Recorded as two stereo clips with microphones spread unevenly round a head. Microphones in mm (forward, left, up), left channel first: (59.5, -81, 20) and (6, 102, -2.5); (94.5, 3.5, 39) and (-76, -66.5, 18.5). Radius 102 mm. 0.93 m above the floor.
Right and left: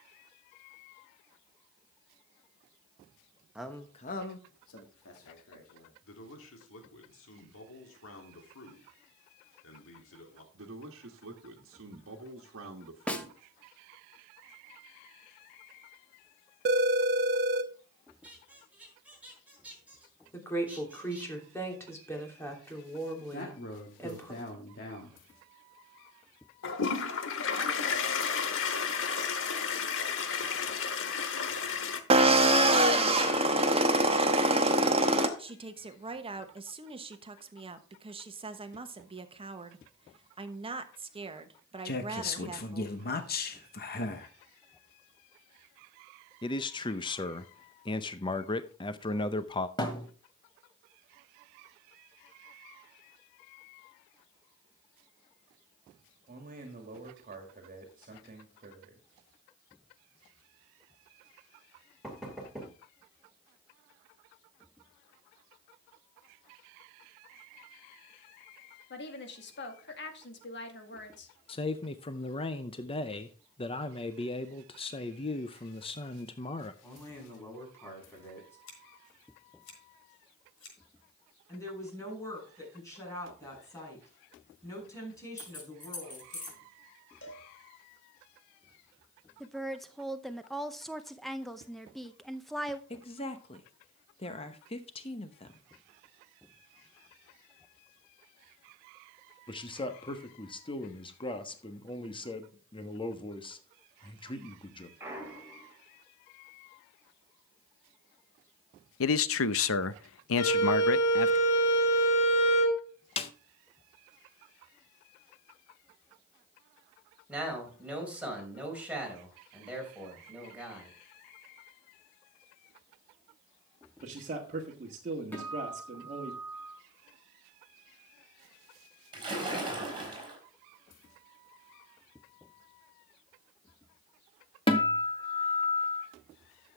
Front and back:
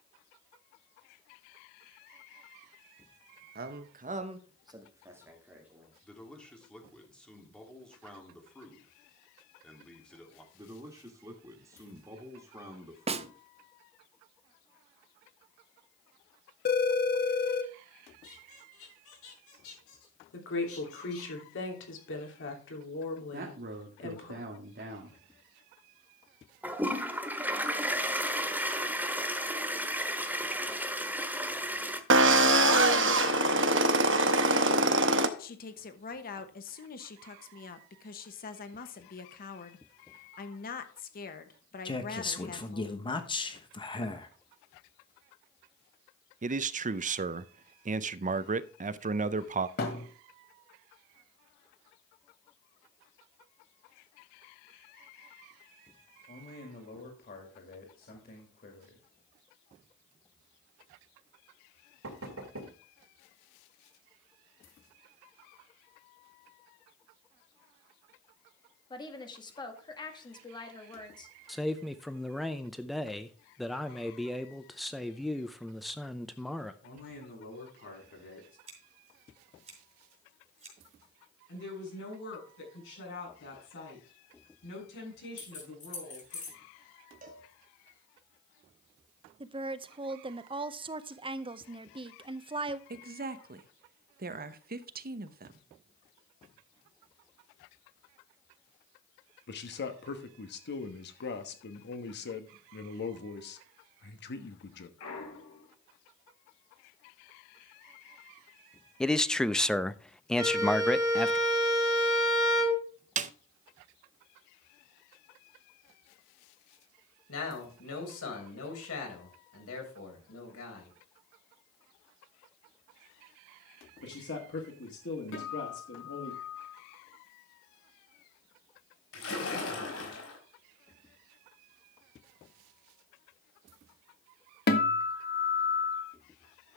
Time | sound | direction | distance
3.5 | a man speaking | 175° right | 1.1 m
6.0 | a man speaking | 65° right | 3 m
10.5 | a man speaking | 130° left | 1.2 m
13.1 | a snare drum | 165° right | 0.7 m
16.6 | a phone ringing | 70° left | 0.9 m
18.2 | a squeak | 20° left | 7 m
20.3 | a woman speaking | 5° left | 3 m
23.3 | a man speaking | 125° right | 1.6 m
26.6 | a toilet flushing | 75° right | 1.1 m
32.1 | a drill | 170° left | 0.7 m
35.4 | a woman speaking | 55° left | 1.1 m
41.9 | a man speaking | 40° right | 1.1 m
46.4 | a man speaking | 140° right | 0.5 m
49.8 | a thud | 10° right | 1.7 m
56.3 | a man speaking | 65° left | 2 m
62.0 | knocking | 165° right | 2 m
68.9 | a woman speaking | 45° right | 2 m
71.5 | a man speaking | 85° right | 0.6 m
76.8 | a man speaking | 5° left | 7.5 m
78.7 | scissors | 100° right | 4.5 m
81.5 | a woman speaking | straight ahead | 8 m
85.4 | keys jangling | 25° right | 6.5 m
87.2 | a cowbell | 115° right | 1.8 m
89.4 | a woman speaking | 175° right | 0.6 m
92.9 | a woman speaking | 140° right | 0.9 m
99.5 | a man speaking | 10° right | 1.2 m
105.0 | a clunk | 25° left | 3 m
109.0 | a man speaking | 65° right | 0.6 m
110.4 | a violin | 85° right | 3.5 m
113.2 | a snare drum | 135° right | 0.6 m
117.3 | a man speaking | 20° left | 4.5 m
124.0 | a man speaking | 60° left | 1.6 m
125.3 | a guitar | 5° left | 6 m
129.1 | a splash | 40° left | 5 m
134.7 | a guitar | 10° right | 1.7 m